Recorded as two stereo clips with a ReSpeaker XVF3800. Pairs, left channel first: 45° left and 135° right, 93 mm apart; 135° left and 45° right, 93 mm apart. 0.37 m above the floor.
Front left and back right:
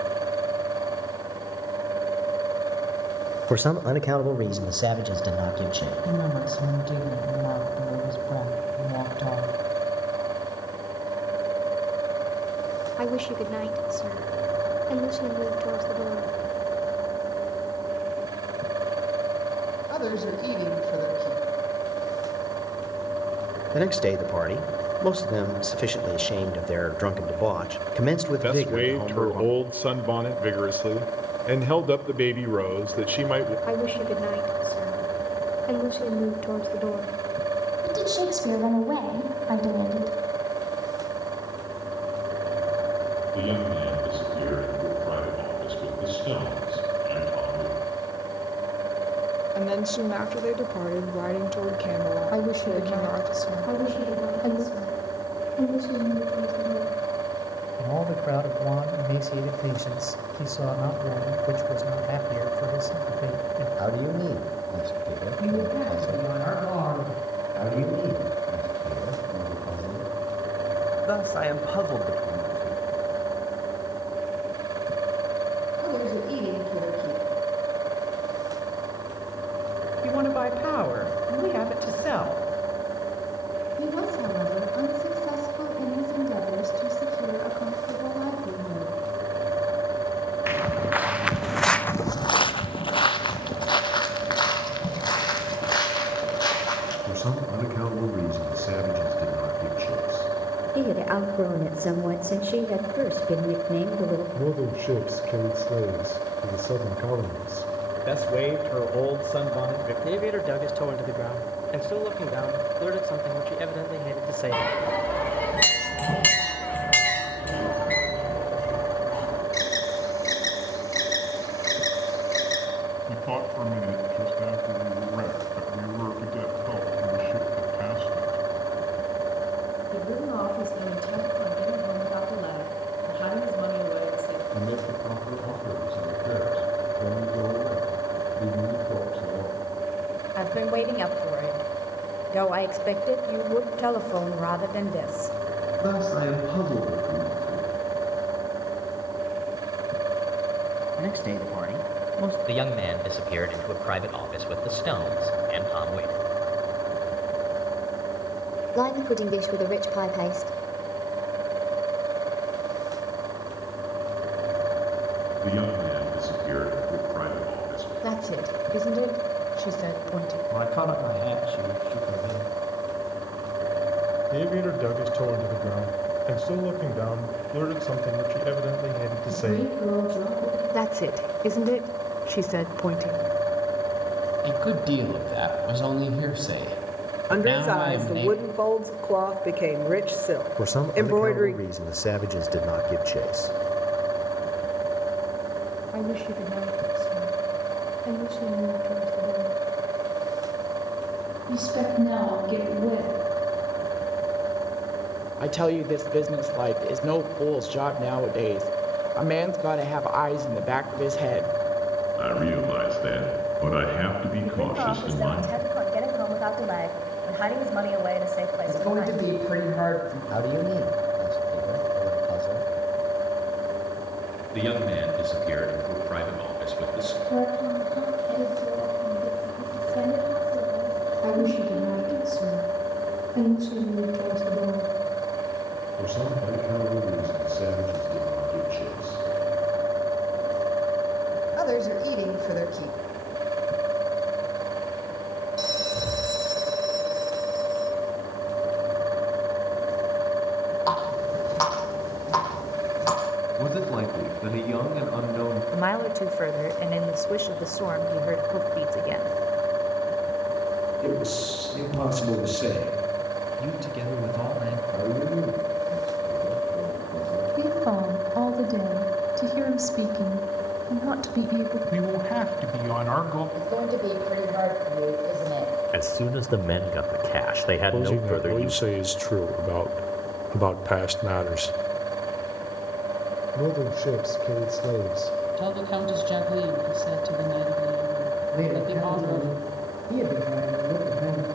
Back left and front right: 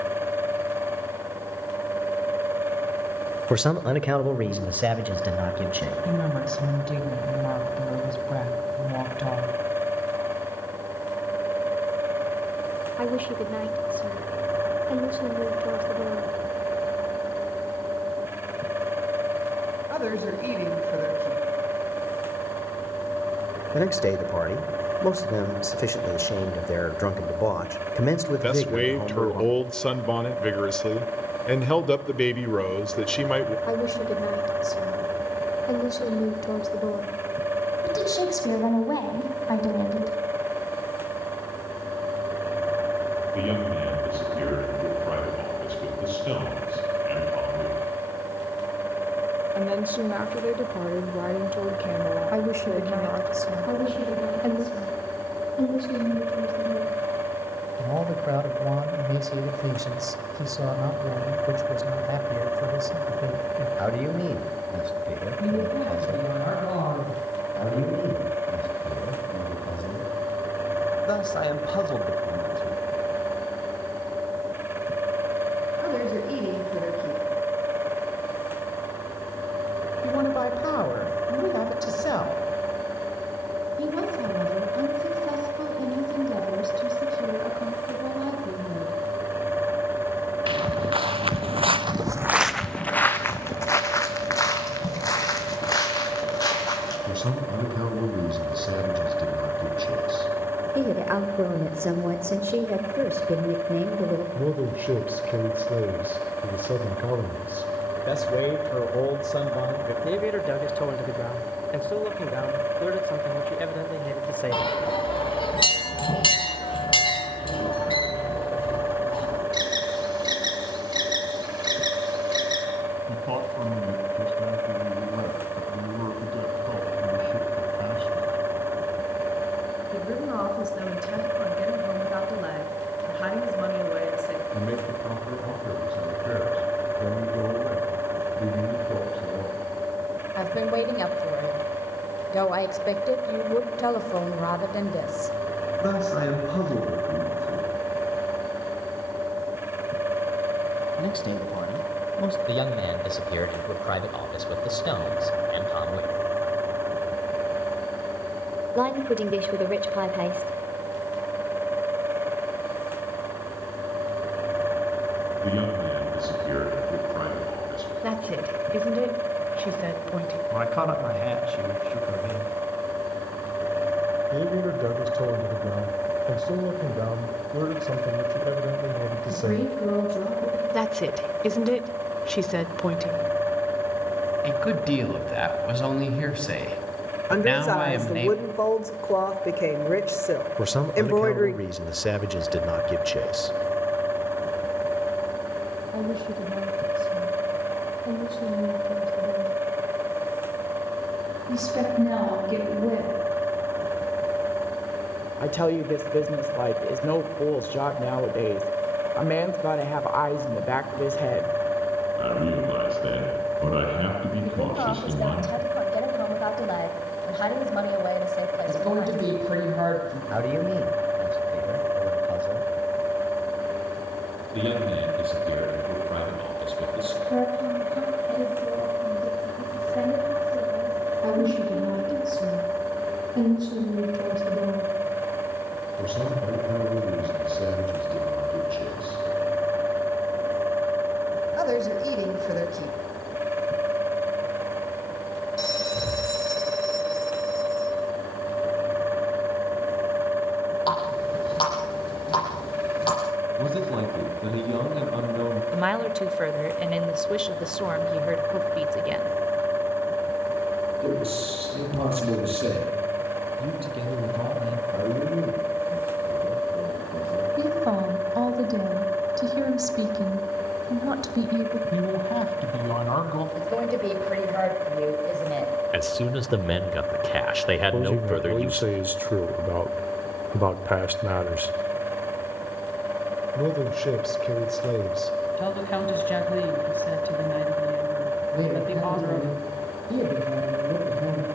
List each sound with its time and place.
3.5 s a man speaking: 115° right, 0.8 m
6.0 s a woman speaking: 55° left, 2.5 m
13.0 s a woman speaking: 70° right, 0.8 m
19.9 s a woman speaking: 20° left, 2.5 m
23.7 s a man speaking: 120° left, 1.2 m
28.4 s a man speaking: 155° right, 0.9 m
33.7 s a woman speaking: 110° left, 1.8 m
37.8 s a woman speaking: 175° right, 3 m
43.3 s a man speaking: 115° right, 8 m
49.5 s a woman speaking: 35° right, 0.9 m
52.3 s a woman speaking: 10° left, 1.5 m
53.7 s a woman speaking: 100° left, 9.5 m
57.8 s a man speaking: 5° right, 1.6 m
63.8 s a man speaking: 120° right, 1.9 m
65.4 s a man speaking: 120° left, 8.5 m
67.5 s a man speaking: 115° left, 9 m
71.0 s a man speaking: 110° left, 1.6 m
75.8 s a woman speaking: 120° right, 4.5 m
80.0 s a woman speaking: 110° left, 2.0 m
83.8 s a woman speaking: 5° right, 4.5 m
90.5 s footsteps: 70° right, 2 m; by 97.0 s 85° left, 6.5 m
97.1 s a man speaking: 75° right, 3.5 m
100.8 s a woman speaking: 90° right, 1.6 m
104.3 s a man speaking: 100° right, 1.4 m
108.1 s a man speaking: 105° left, 1.2 m
110.0 s a man speaking: 95° left, 1.0 m
114.5 s a bell: 115° left, 3 m
119.5 s an alarm: 10° right, 4 m
123.1 s a man speaking: 55° right, 2.5 m
129.9 s a woman speaking: 35° left, 4.5 m
134.5 s a man speaking: 30° left, 5 m
140.4 s a woman speaking: 95° left, 1.7 m
145.8 s a man speaking: 80° left, 4 m
151.0 s a man speaking: 155° left, 2.5 m
152.5 s a man speaking: 115° left, 1.7 m
158.8 s a woman speaking: 15° left, 1.2 m
165.4 s a man speaking: 85° right, 5.5 m
168.0 s a woman speaking: 25° left, 2 m
170.5 s a man speaking: 35° left, 3.5 m
174.3 s a man speaking: 40° right, 1.5 m
179.3 s a woman speaking: 60° left, 8 m
180.7 s a woman speaking: 55° left, 0.9 m
184.4 s a man speaking: 145° right, 2.5 m
187.3 s a woman speaking: 175° left, 1.2 m
190.6 s a man speaking: 40° left, 0.9 m
195.9 s a woman speaking: 55° right, 1.5 m
201.5 s a woman speaking: 100° right, 7.5 m
205.4 s a woman speaking: 150° left, 1.0 m
212.2 s a man speaking: 35° right, 4.5 m
214.4 s a woman speaking: 165° left, 2 m
218.7 s a woman speaking: 10° right, 2.5 m
220.3 s a man speaking: 30° left, 2 m
224.5 s a man speaking: 45° right, 7 m
227.3 s a woman speaking: 45° left, 9 m
231.2 s a woman speaking: 85° right, 9 m
236.0 s a man speaking: 70° right, 8 m
241.6 s a woman speaking: straight ahead, 2.5 m
245.6 s a bell: 175° right, 5 m
250.9 s a running tap: 100° left, 9 m
253.6 s a man speaking: 30° right, 4 m
255.7 s a woman speaking: 25° left, 0.9 m
261.0 s a man speaking: 45° right, 9 m
263.6 s a man speaking: 45° right, 4 m
264.9 s a man speaking: 75° left, 8 m
267.6 s a woman speaking: 90° right, 2.0 m
271.9 s a man speaking: 120° left, 2.5 m
273.6 s a woman speaking: 145° right, 2 m
275.9 s a man speaking: 45° left, 0.9 m
277.9 s a man speaking: 45° right, 0.9 m
283.6 s a man speaking: 50° left, 1.0 m
285.6 s a woman speaking: 155° right, 2 m
288.5 s a man speaking: 85° right, 7 m